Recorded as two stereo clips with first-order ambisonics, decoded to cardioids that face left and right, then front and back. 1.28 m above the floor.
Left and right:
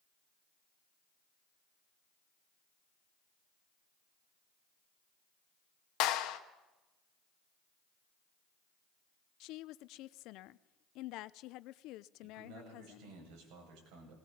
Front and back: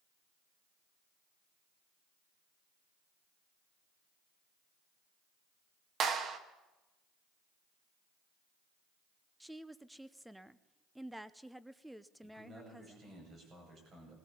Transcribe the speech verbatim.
She was the chief sinner, in that she had refused to marry her cousin. He could not understand his father's conduct.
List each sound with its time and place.
6.0 s a clap: 125° left, 1.5 m
9.4 s a woman speaking: 95° left, 0.7 m
12.2 s a man speaking: 115° right, 8.5 m